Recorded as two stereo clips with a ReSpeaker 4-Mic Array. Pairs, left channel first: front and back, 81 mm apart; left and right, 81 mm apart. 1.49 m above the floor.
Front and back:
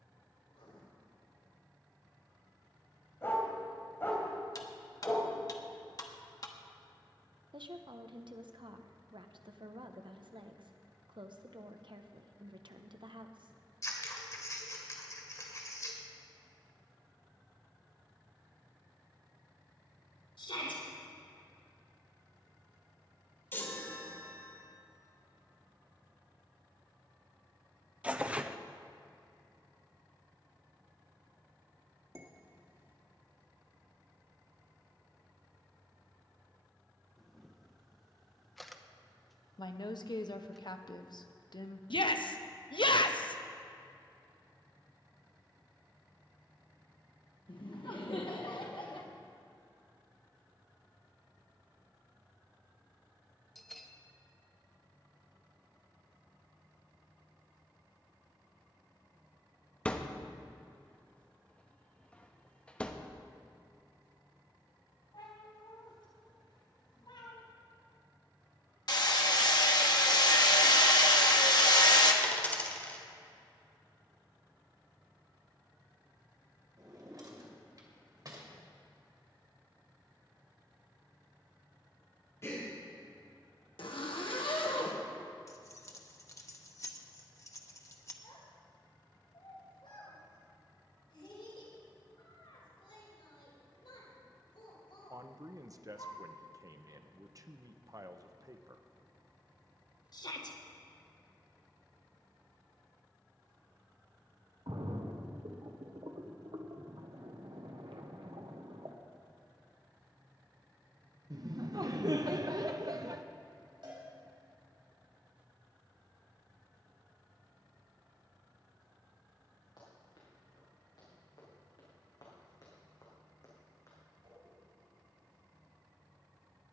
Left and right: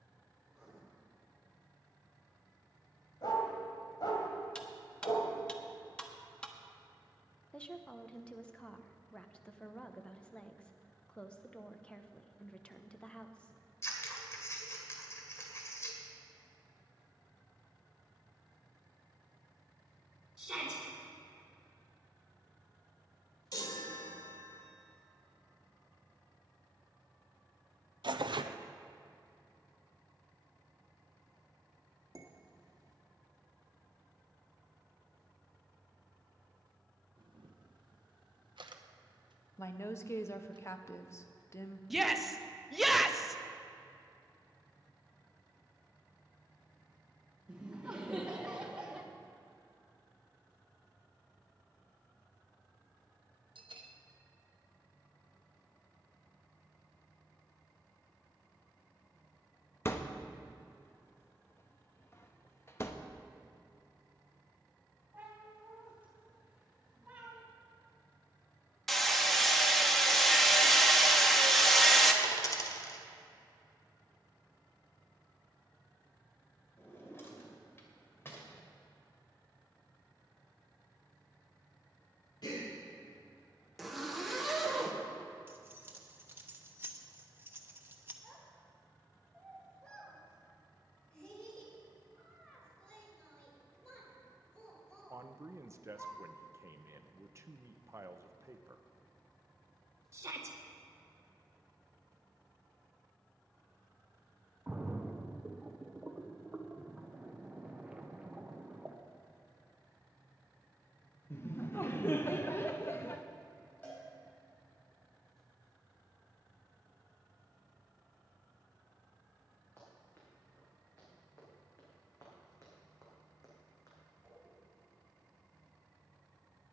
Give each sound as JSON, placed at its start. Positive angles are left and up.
{"t": 0.5, "sound": "writing", "azimuth_deg": -5, "distance_m": 4.0}
{"t": 3.2, "sound": "a dog barking", "azimuth_deg": 60, "distance_m": 3.0}
{"t": 4.5, "sound": "cutlery clinking", "azimuth_deg": 15, "distance_m": 1.1}
{"t": 7.5, "sound": "a woman speaking", "azimuth_deg": 165, "distance_m": 0.9}
{"t": 13.8, "sound": "scissors", "azimuth_deg": 40, "distance_m": 1.9}
{"t": 20.4, "sound": "a shout", "azimuth_deg": -5, "distance_m": 4.5}
{"t": 23.5, "sound": "a chime", "azimuth_deg": 60, "distance_m": 1.9}
{"t": 28.0, "sound": "tearing paper", "azimuth_deg": -105, "distance_m": 0.6}
{"t": 32.1, "sound": "dishes clattering", "azimuth_deg": -130, "distance_m": 1.6}
{"t": 37.2, "sound": "a camera shutter", "azimuth_deg": -90, "distance_m": 0.9}
{"t": 39.6, "sound": "a woman speaking", "azimuth_deg": 30, "distance_m": 0.8}
{"t": 41.9, "sound": "a shout", "azimuth_deg": -5, "distance_m": 0.8}
{"t": 47.5, "sound": "laughter", "azimuth_deg": -15, "distance_m": 1.7}
{"t": 53.5, "sound": "a bell", "azimuth_deg": -90, "distance_m": 1.0}
{"t": 59.9, "sound": "a thud", "azimuth_deg": 65, "distance_m": 0.9}
{"t": 65.1, "sound": "a cat meowing", "azimuth_deg": -20, "distance_m": 3.5}
{"t": 68.9, "sound": "hammering", "azimuth_deg": 0, "distance_m": 1.2}
{"t": 72.2, "sound": "a dropped coin", "azimuth_deg": 65, "distance_m": 1.6}
{"t": 76.8, "sound": "a drawer", "azimuth_deg": 145, "distance_m": 2.5}
{"t": 82.4, "sound": "a gasp", "azimuth_deg": 55, "distance_m": 4.0}
{"t": 83.8, "sound": "a zipper", "azimuth_deg": 0, "distance_m": 1.4}
{"t": 85.5, "sound": "keys jangling", "azimuth_deg": -40, "distance_m": 1.0}
{"t": 88.2, "sound": "a child speaking", "azimuth_deg": 10, "distance_m": 5.0}
{"t": 95.1, "sound": "a man speaking", "azimuth_deg": -140, "distance_m": 0.8}
{"t": 100.1, "sound": "a shout", "azimuth_deg": -35, "distance_m": 1.6}
{"t": 104.7, "sound": "a splash", "azimuth_deg": -165, "distance_m": 1.0}
{"t": 111.3, "sound": "laughter", "azimuth_deg": 145, "distance_m": 0.5}
{"t": 113.8, "sound": "a cowbell", "azimuth_deg": 160, "distance_m": 6.0}
{"t": 119.8, "sound": "running footsteps", "azimuth_deg": 25, "distance_m": 5.5}
{"t": 124.2, "sound": "a whoosh", "azimuth_deg": -160, "distance_m": 4.5}